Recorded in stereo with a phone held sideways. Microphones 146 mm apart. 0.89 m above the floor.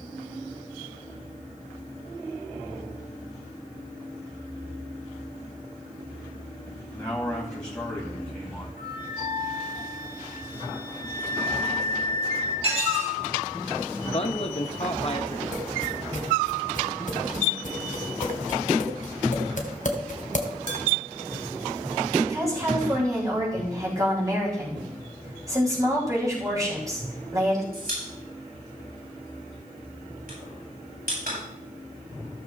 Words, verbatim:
An hour after starting, we came on. Bundle have been taught by everybody. Because California and Oregon had gone American, some small British warships lay at its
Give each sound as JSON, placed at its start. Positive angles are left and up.
{"t": 6.9, "sound": "a man speaking", "side_deg": 5, "distance_m": 5.0}
{"t": 8.8, "sound": "a flute", "side_deg": -80, "distance_m": 6.5}
{"t": 12.6, "sound": "dishes clattering", "side_deg": -45, "distance_m": 3.5}
{"t": 14.0, "sound": "a man speaking", "side_deg": 45, "distance_m": 0.8}
{"t": 15.5, "sound": "tapping", "side_deg": 60, "distance_m": 2.5}
{"t": 20.7, "sound": "dishes clattering", "side_deg": -70, "distance_m": 3.5}
{"t": 22.2, "sound": "a woman speaking", "side_deg": -25, "distance_m": 6.0}
{"t": 27.7, "sound": "a pop", "side_deg": -85, "distance_m": 7.0}